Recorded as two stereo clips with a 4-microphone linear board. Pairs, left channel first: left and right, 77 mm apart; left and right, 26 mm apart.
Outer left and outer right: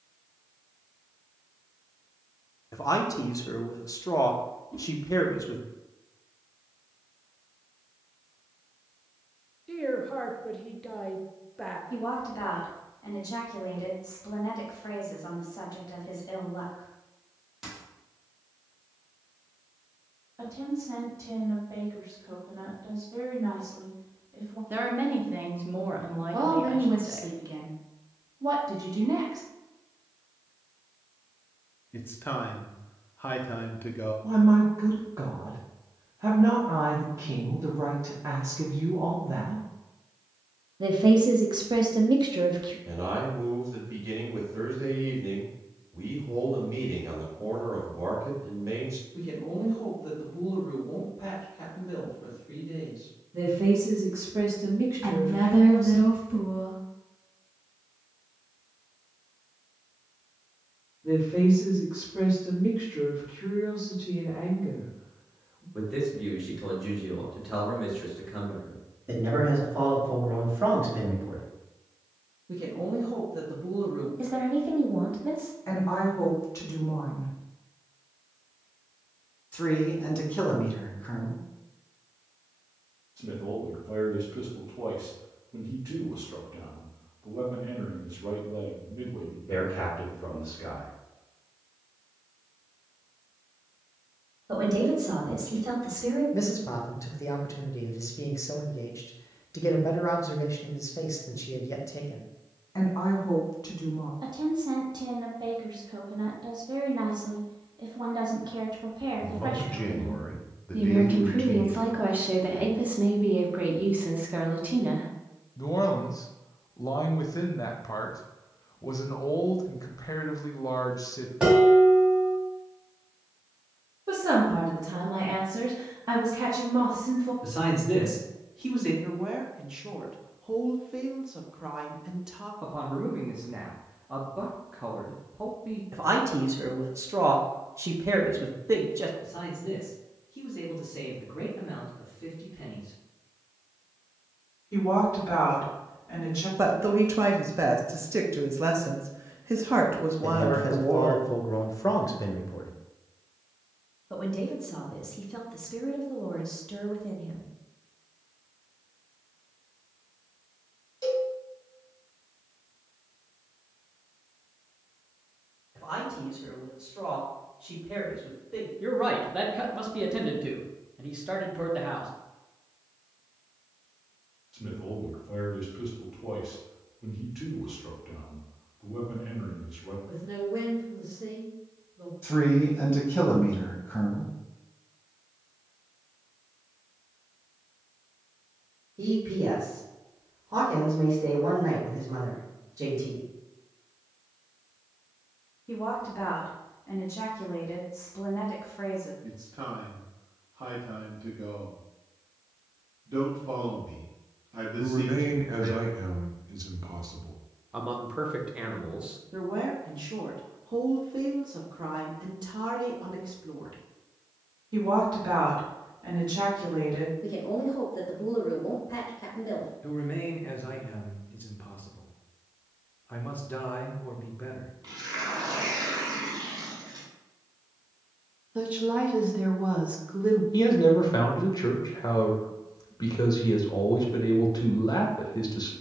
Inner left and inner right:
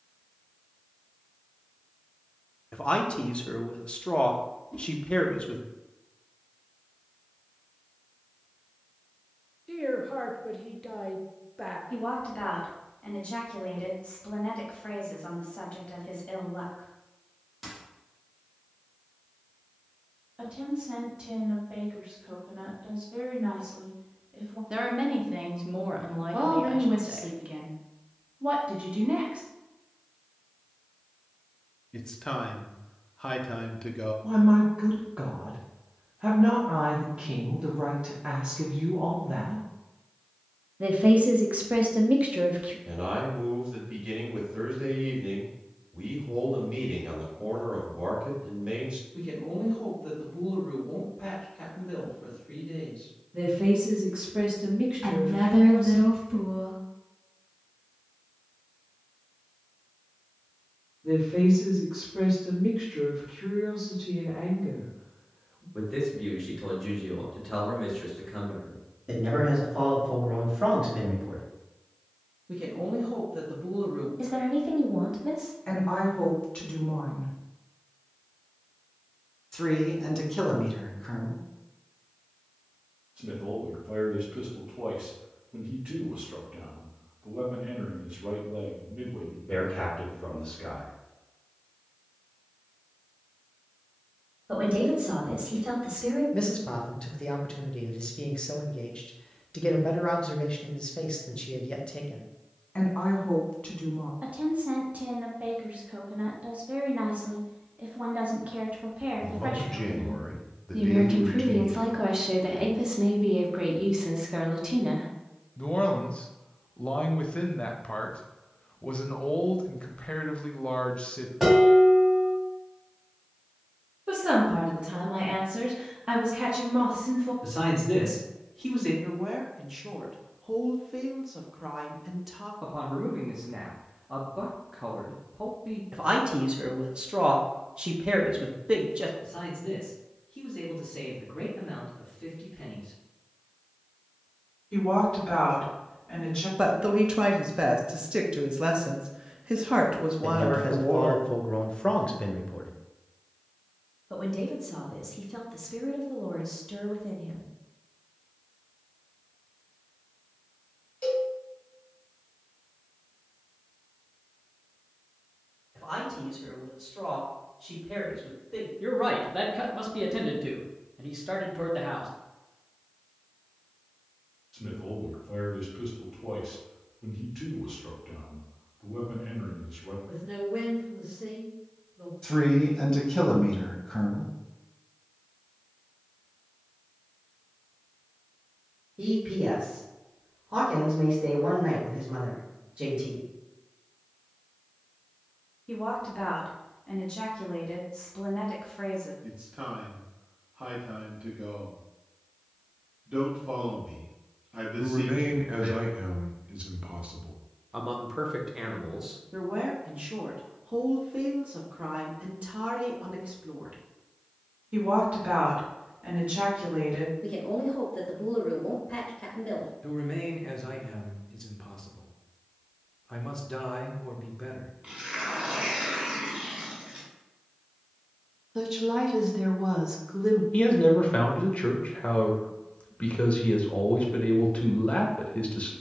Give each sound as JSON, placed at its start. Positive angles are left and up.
{"t": 2.7, "sound": "a man speaking", "side_deg": 50, "distance_m": 0.5}
{"t": 4.7, "sound": "a whoosh", "side_deg": 20, "distance_m": 1.9}
{"t": 9.7, "sound": "a woman speaking", "side_deg": 5, "distance_m": 0.6}
{"t": 11.9, "sound": "a woman speaking", "side_deg": 55, "distance_m": 1.2}
{"t": 17.6, "sound": "a dropped coin", "side_deg": -5, "distance_m": 1.4}
{"t": 20.4, "sound": "a woman speaking", "side_deg": -45, "distance_m": 1.3}
{"t": 24.7, "sound": "a woman speaking", "side_deg": -25, "distance_m": 0.6}
{"t": 26.3, "sound": "a woman speaking", "side_deg": -50, "distance_m": 0.7}
{"t": 31.9, "sound": "a man speaking", "side_deg": 30, "distance_m": 0.5}
{"t": 34.2, "sound": "a woman speaking", "side_deg": -40, "distance_m": 0.7}
{"t": 40.8, "sound": "a woman speaking", "side_deg": -70, "distance_m": 0.6}
{"t": 42.9, "sound": "a man speaking", "side_deg": -40, "distance_m": 1.2}
{"t": 49.1, "sound": "a woman speaking", "side_deg": 45, "distance_m": 1.6}
{"t": 53.3, "sound": "a woman speaking", "side_deg": -40, "distance_m": 1.2}
{"t": 55.0, "sound": "a woman speaking", "side_deg": -25, "distance_m": 1.4}
{"t": 61.0, "sound": "a woman speaking", "side_deg": -10, "distance_m": 1.6}
{"t": 65.8, "sound": "a man speaking", "side_deg": 0, "distance_m": 1.7}
{"t": 69.1, "sound": "a man speaking", "side_deg": -30, "distance_m": 1.3}
{"t": 72.5, "sound": "a woman speaking", "side_deg": -55, "distance_m": 0.9}
{"t": 74.2, "sound": "a woman speaking", "side_deg": -25, "distance_m": 1.0}
{"t": 75.7, "sound": "a woman speaking", "side_deg": 40, "distance_m": 1.4}
{"t": 79.5, "sound": "a man speaking", "side_deg": 20, "distance_m": 0.7}
{"t": 83.2, "sound": "a man speaking", "side_deg": -45, "distance_m": 1.2}
{"t": 89.5, "sound": "a man speaking", "side_deg": 35, "distance_m": 1.9}
{"t": 94.5, "sound": "a woman speaking", "side_deg": -55, "distance_m": 1.4}
{"t": 96.3, "sound": "a man speaking", "side_deg": 40, "distance_m": 0.6}
{"t": 102.8, "sound": "a woman speaking", "side_deg": 55, "distance_m": 1.0}
{"t": 104.2, "sound": "a woman speaking", "side_deg": -65, "distance_m": 0.8}
{"t": 109.2, "sound": "a man speaking", "side_deg": 15, "distance_m": 0.7}
{"t": 110.7, "sound": "a woman speaking", "side_deg": -20, "distance_m": 0.7}
{"t": 115.6, "sound": "a man speaking", "side_deg": 50, "distance_m": 0.5}
{"t": 121.4, "sound": "dishes clattering", "side_deg": -10, "distance_m": 1.8}
{"t": 124.1, "sound": "a woman speaking", "side_deg": -50, "distance_m": 0.7}
{"t": 127.4, "sound": "a man speaking", "side_deg": 0, "distance_m": 1.7}
{"t": 129.0, "sound": "a woman speaking", "side_deg": -10, "distance_m": 0.7}
{"t": 132.6, "sound": "a man speaking", "side_deg": -15, "distance_m": 0.6}
{"t": 135.9, "sound": "a man speaking", "side_deg": -40, "distance_m": 0.6}
{"t": 139.2, "sound": "a man speaking", "side_deg": 55, "distance_m": 1.7}
{"t": 144.7, "sound": "a woman speaking", "side_deg": 40, "distance_m": 1.8}
{"t": 146.6, "sound": "a woman speaking", "side_deg": -35, "distance_m": 0.5}
{"t": 150.2, "sound": "a man speaking", "side_deg": 45, "distance_m": 0.5}
{"t": 154.1, "sound": "a woman speaking", "side_deg": 10, "distance_m": 0.9}
{"t": 161.0, "sound": "a cowbell", "side_deg": 50, "distance_m": 2.0}
{"t": 165.8, "sound": "a man speaking", "side_deg": -10, "distance_m": 1.8}
{"t": 168.8, "sound": "a man speaking", "side_deg": -10, "distance_m": 0.6}
{"t": 174.5, "sound": "a man speaking", "side_deg": 0, "distance_m": 1.8}
{"t": 180.1, "sound": "a man speaking", "side_deg": -45, "distance_m": 1.5}
{"t": 182.2, "sound": "a man speaking", "side_deg": 20, "distance_m": 0.7}
{"t": 189.0, "sound": "a man speaking", "side_deg": -45, "distance_m": 1.6}
{"t": 195.7, "sound": "a woman speaking", "side_deg": 35, "distance_m": 0.7}
{"t": 199.2, "sound": "a man speaking", "side_deg": -60, "distance_m": 0.8}
{"t": 204.8, "sound": "a man speaking", "side_deg": -55, "distance_m": 0.6}
{"t": 207.7, "sound": "a man speaking", "side_deg": -15, "distance_m": 0.6}
{"t": 209.3, "sound": "a woman speaking", "side_deg": -70, "distance_m": 0.9}
{"t": 214.7, "sound": "a woman speaking", "side_deg": -65, "distance_m": 1.4}
{"t": 217.2, "sound": "a woman speaking", "side_deg": 50, "distance_m": 1.1}
{"t": 219.8, "sound": "a man speaking", "side_deg": 25, "distance_m": 0.7}
{"t": 224.8, "sound": "tearing paper", "side_deg": -60, "distance_m": 1.5}
{"t": 228.6, "sound": "a woman speaking", "side_deg": -20, "distance_m": 0.7}
{"t": 230.5, "sound": "a man speaking", "side_deg": 60, "distance_m": 0.7}